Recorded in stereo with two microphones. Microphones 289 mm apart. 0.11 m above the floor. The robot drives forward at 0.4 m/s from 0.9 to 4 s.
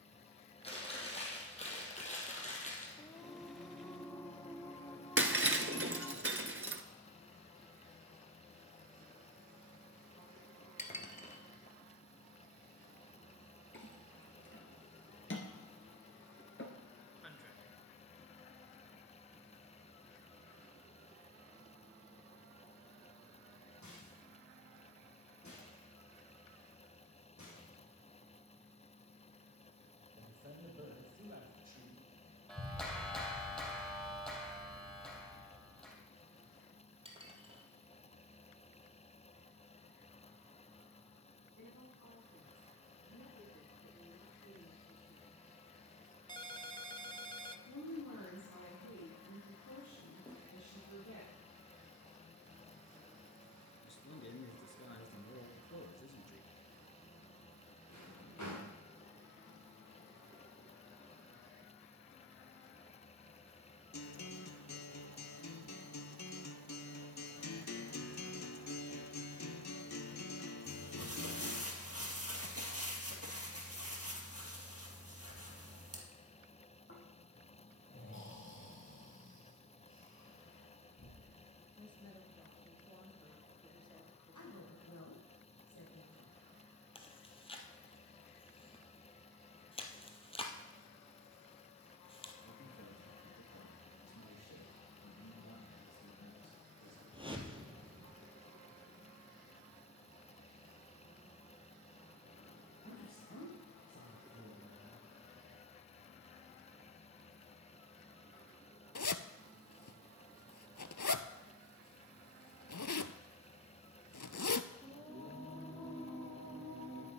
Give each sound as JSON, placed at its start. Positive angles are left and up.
{"t": 0.6, "sound": "chewing", "side_deg": 20, "distance_m": 3.0}
{"t": 3.0, "sound": "singing", "side_deg": 5, "distance_m": 1.6}
{"t": 5.2, "sound": "breaking glass", "side_deg": -45, "distance_m": 0.8}
{"t": 10.8, "sound": "dishes clattering", "side_deg": 25, "distance_m": 1.1}
{"t": 13.7, "sound": "a clink", "side_deg": 40, "distance_m": 1.6}
{"t": 17.2, "sound": "a man speaking", "side_deg": 0, "distance_m": 1.3}
{"t": 23.8, "sound": "a rattle", "side_deg": 65, "distance_m": 4.5}
{"t": 30.2, "sound": "a man speaking", "side_deg": -30, "distance_m": 3.5}
{"t": 32.5, "sound": "a clap", "side_deg": 5, "distance_m": 3.5}
{"t": 37.0, "sound": "dishes clattering", "side_deg": -20, "distance_m": 1.9}
{"t": 41.6, "sound": "a woman speaking", "side_deg": 55, "distance_m": 7.0}
{"t": 46.3, "sound": "a ringtone", "side_deg": 15, "distance_m": 0.5}
{"t": 47.7, "sound": "a woman speaking", "side_deg": 70, "distance_m": 3.5}
{"t": 50.3, "sound": "a snare drum", "side_deg": 25, "distance_m": 3.5}
{"t": 53.8, "sound": "a man speaking", "side_deg": 40, "distance_m": 1.4}
{"t": 57.9, "sound": "a drawer", "side_deg": 65, "distance_m": 4.0}
{"t": 63.9, "sound": "a guitar", "side_deg": 65, "distance_m": 0.9}
{"t": 70.6, "sound": "crumpling", "side_deg": -50, "distance_m": 1.7}
{"t": 76.9, "sound": "snoring", "side_deg": 40, "distance_m": 3.0}
{"t": 81.8, "sound": "a woman speaking", "side_deg": 15, "distance_m": 2.5}
{"t": 84.3, "sound": "a woman speaking", "side_deg": 75, "distance_m": 4.5}
{"t": 87.0, "sound": "chewing", "side_deg": 20, "distance_m": 1.3}
{"t": 92.4, "sound": "a man speaking", "side_deg": 55, "distance_m": 5.5}
{"t": 97.1, "sound": "a whoosh", "side_deg": -15, "distance_m": 1.7}
{"t": 102.8, "sound": "a man speaking", "side_deg": 30, "distance_m": 4.5}
{"t": 109.0, "sound": "a zipper", "side_deg": 70, "distance_m": 0.6}
{"t": 114.8, "sound": "singing", "side_deg": 10, "distance_m": 4.0}